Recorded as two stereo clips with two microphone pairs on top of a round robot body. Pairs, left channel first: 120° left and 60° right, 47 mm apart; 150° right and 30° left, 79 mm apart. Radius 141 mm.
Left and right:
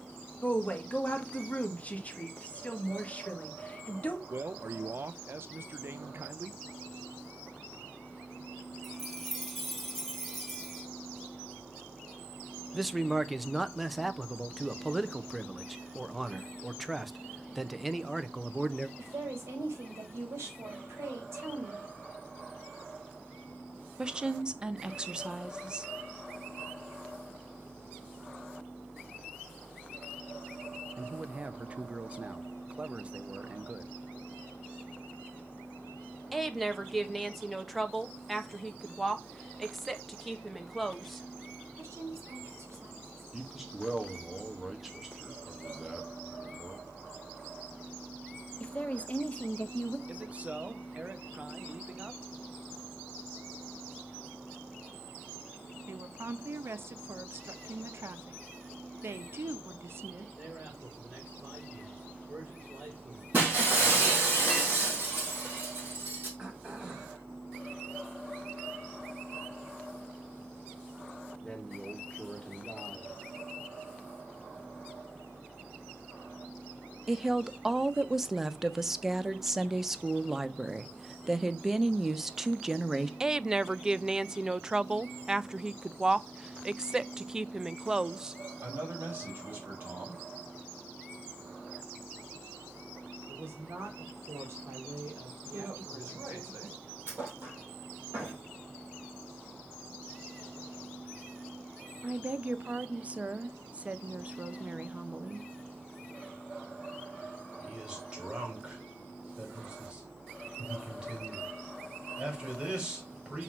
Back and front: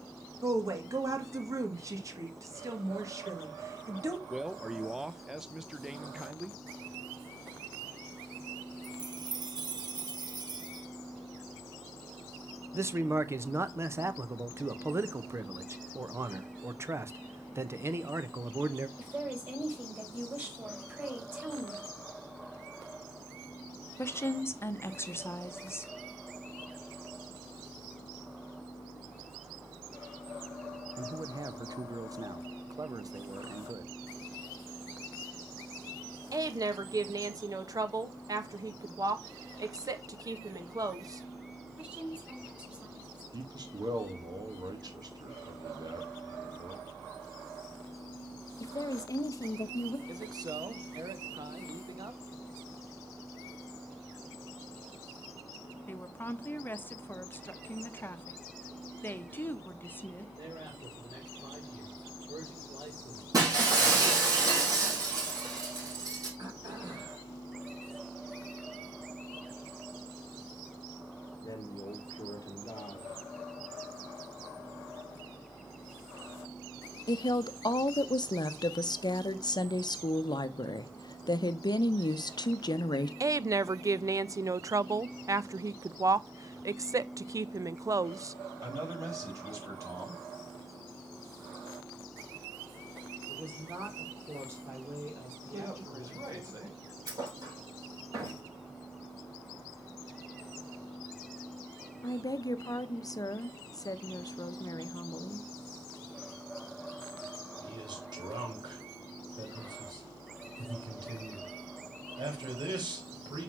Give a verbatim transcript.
Go away, go out of the room, she shrieked, still more shrilly. And don't... Well, are you off? Asked Mister Damon kindly. This remark is not less applicable to a political privilege, or honor, or trust, than to any article of ordinary... If there is anything that you wish for, pray tell me. Questions and exercises. And who would have her two girls now, clever as they were and good? Abe never give Nancy no trouble after he could walk, except to keep him in clothes. Questions and exercises. Keepest well in all right, sister. Under that. If there is anything that you would... Is it so? Eric Pye leaping up? They were promptly arrested for obstructing the traffic. They, too, were dismissed. Thereafter, for the next five years, where's his license? Then the old Puritan God. It held all that was left of a scattered Sunday school library that had been in use two generations. Abe never give Nancy no trouble after he could walk, except to keep him in clothes. Another message, whispered Tom. It was not, of course, by way of... Yeah, that's right, I beg your pardon, sir, said Nurse Rosemary humbly. He is drunk, said Missus He continued. After this,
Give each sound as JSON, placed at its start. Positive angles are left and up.
{"t": 0.4, "sound": "a woman speaking", "azimuth_deg": 70, "distance_m": 1.7}
{"t": 4.3, "sound": "a man speaking", "azimuth_deg": -50, "distance_m": 0.6}
{"t": 8.8, "sound": "a chime", "azimuth_deg": 40, "distance_m": 1.1}
{"t": 12.7, "sound": "a man speaking", "azimuth_deg": 45, "distance_m": 1.0}
{"t": 19.0, "sound": "a woman speaking", "azimuth_deg": -35, "distance_m": 4.0}
{"t": 24.0, "sound": "a woman speaking", "azimuth_deg": -140, "distance_m": 1.0}
{"t": 31.0, "sound": "a man speaking", "azimuth_deg": 5, "distance_m": 0.9}
{"t": 36.3, "sound": "a woman speaking", "azimuth_deg": 40, "distance_m": 1.5}
{"t": 41.8, "sound": "a woman speaking", "azimuth_deg": -45, "distance_m": 3.5}
{"t": 43.3, "sound": "a man speaking", "azimuth_deg": 30, "distance_m": 1.8}
{"t": 48.6, "sound": "a woman speaking", "azimuth_deg": 165, "distance_m": 0.7}
{"t": 50.1, "sound": "a man speaking", "azimuth_deg": 0, "distance_m": 1.1}
{"t": 55.9, "sound": "a woman speaking", "azimuth_deg": -90, "distance_m": 0.8}
{"t": 60.4, "sound": "a man speaking", "azimuth_deg": -5, "distance_m": 4.5}
{"t": 63.3, "sound": "breaking glass", "azimuth_deg": -15, "distance_m": 3.5}
{"t": 66.4, "sound": "throat clearing", "azimuth_deg": 10, "distance_m": 3.0}
{"t": 71.4, "sound": "a man speaking", "azimuth_deg": -170, "distance_m": 1.4}
{"t": 77.1, "sound": "a woman speaking", "azimuth_deg": -150, "distance_m": 0.8}
{"t": 83.2, "sound": "a woman speaking", "azimuth_deg": 25, "distance_m": 0.6}
{"t": 88.6, "sound": "a man speaking", "azimuth_deg": -20, "distance_m": 4.5}
{"t": 93.3, "sound": "a woman speaking", "azimuth_deg": -30, "distance_m": 3.5}
{"t": 95.5, "sound": "a man speaking", "azimuth_deg": -15, "distance_m": 3.0}
{"t": 97.1, "sound": "a thud", "azimuth_deg": -15, "distance_m": 2.5}
{"t": 102.0, "sound": "a woman speaking", "azimuth_deg": -125, "distance_m": 0.7}
{"t": 107.6, "sound": "a man speaking", "azimuth_deg": 5, "distance_m": 4.0}